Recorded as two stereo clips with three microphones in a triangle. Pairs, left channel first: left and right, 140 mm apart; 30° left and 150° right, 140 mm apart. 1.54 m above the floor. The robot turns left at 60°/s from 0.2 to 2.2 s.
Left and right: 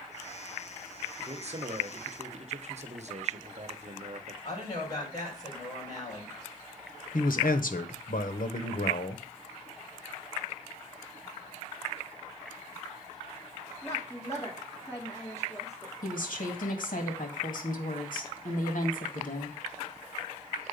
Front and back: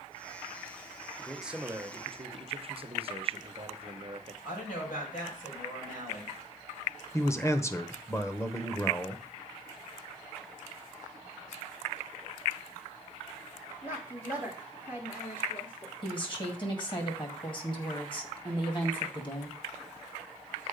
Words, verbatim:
Great similarity between the Egyptian civilization and that of the American. I don't know about that, said O'Malley. He was answered by a loving growl. Not mother, cried an Irish voice. He was chafed and excited by Coulson's words and the events of the day.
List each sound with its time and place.
1.2 s a man speaking: 50° right, 0.8 m; by 4.3 s 110° right, 0.8 m
4.4 s a woman speaking: 30° left, 5.5 m
7.1 s a man speaking: 100° left, 1.0 m
13.8 s a woman speaking: 20° left, 4 m
16.0 s a woman speaking: 80° left, 2 m